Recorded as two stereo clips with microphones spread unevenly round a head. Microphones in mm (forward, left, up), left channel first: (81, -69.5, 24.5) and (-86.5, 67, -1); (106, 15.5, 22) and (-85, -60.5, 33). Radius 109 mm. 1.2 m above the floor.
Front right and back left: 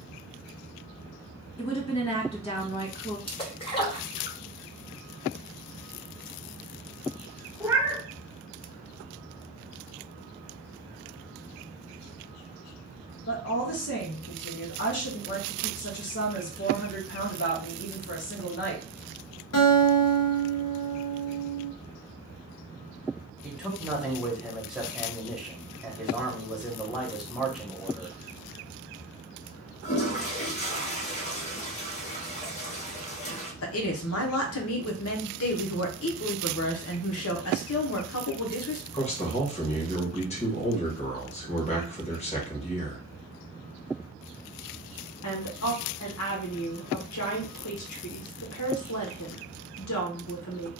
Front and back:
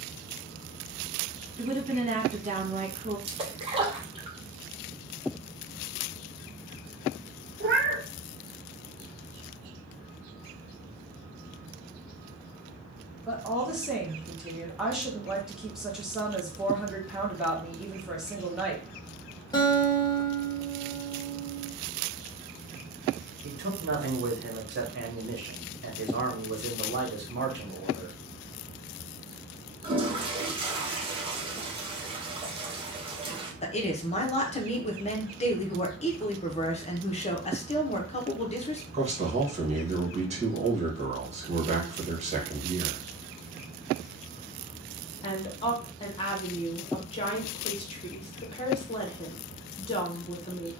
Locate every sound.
1.6 s a woman speaking: 105° right, 1.5 m
3.3 s a splash: 100° right, 0.9 m
7.6 s a cat meowing: 140° right, 0.6 m
13.3 s a woman speaking: 70° right, 0.9 m
19.5 s a guitar: 50° right, 1.2 m
23.4 s a man speaking: 135° right, 1.2 m
29.8 s a toilet flushing: 95° right, 0.9 m
33.6 s a woman speaking: 30° right, 0.9 m
38.9 s a man speaking: 100° right, 1.3 m
45.2 s a woman speaking: 40° right, 1.2 m